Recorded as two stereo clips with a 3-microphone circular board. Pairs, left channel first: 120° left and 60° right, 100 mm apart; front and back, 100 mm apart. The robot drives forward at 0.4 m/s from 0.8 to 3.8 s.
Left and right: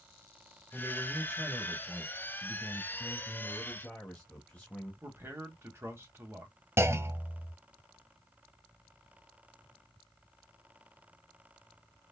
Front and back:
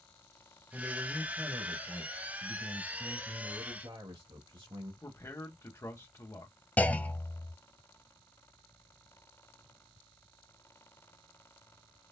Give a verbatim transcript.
When they were near turnover point, she began cranking in a little gyroscope to swing, prepared to trust to luck.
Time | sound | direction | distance
0.7 | a man speaking | 125° right | 1.2 m
5.0 | a man speaking | 25° right | 1.3 m
6.8 | a clunk | 55° right | 0.6 m